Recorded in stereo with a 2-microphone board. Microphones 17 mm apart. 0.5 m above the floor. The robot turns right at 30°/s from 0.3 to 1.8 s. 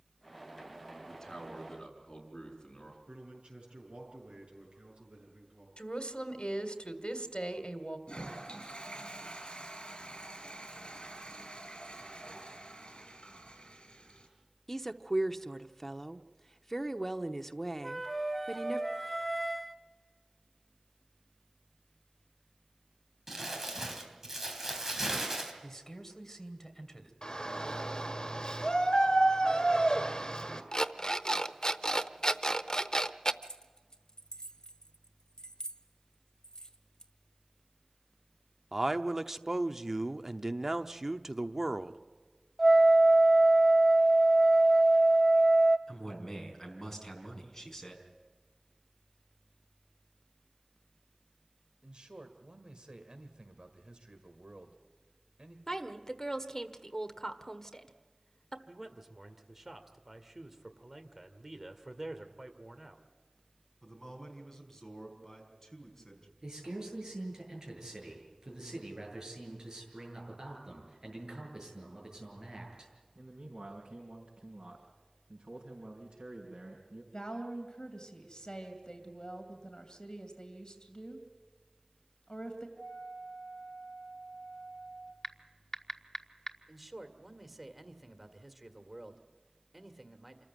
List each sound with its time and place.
1.1 s a man speaking: 25° left (ahead or behind), 6 m; by 3.0 s 45° left (ahead or behind), 6 m
3.1 s a man speaking: 65° right (ahead or behind), 6.5 m
5.8 s a woman speaking: 70° left (ahead or behind), 2 m
8.1 s a toilet flushing: 65° left (ahead or behind), 4.5 m
14.7 s a woman speaking: 15° left (ahead or behind), 0.8 m
17.8 s a flute: 5° left (ahead or behind), 1.5 m
23.3 s crumpling: 15° right (ahead or behind), 3.5 m
25.6 s a man speaking: 25° left (ahead or behind), 2.5 m
27.2 s a shout: 40° left (ahead or behind), 1.8 m
30.7 s an alarm clock: 35° left (ahead or behind), 0.6 m
33.4 s keys jangling: 45° left (ahead or behind), 1.8 m
38.7 s a man speaking: 20° right (ahead or behind), 0.8 m
42.6 s a flute: 10° right (ahead or behind), 1.0 m
45.9 s a man speaking: 20° left (ahead or behind), 5 m
51.8 s a man speaking: 55° right (ahead or behind), 1.9 m
55.7 s a woman speaking: 30° left (ahead or behind), 1.6 m
58.7 s a man speaking: 10° right (ahead or behind), 2 m
63.8 s a man speaking: 25° left (ahead or behind), 5.5 m
66.4 s a man speaking: 35° right (ahead or behind), 8.5 m
73.2 s a man speaking: 70° right (ahead or behind), 4.5 m
77.1 s a woman speaking: 50° left (ahead or behind), 2.5 m
82.8 s a flute: 40° right (ahead or behind), 5 m
85.2 s typing on a keyboard: 25° left (ahead or behind), 1.1 m
86.7 s a man speaking: 10° right (ahead or behind), 1.9 m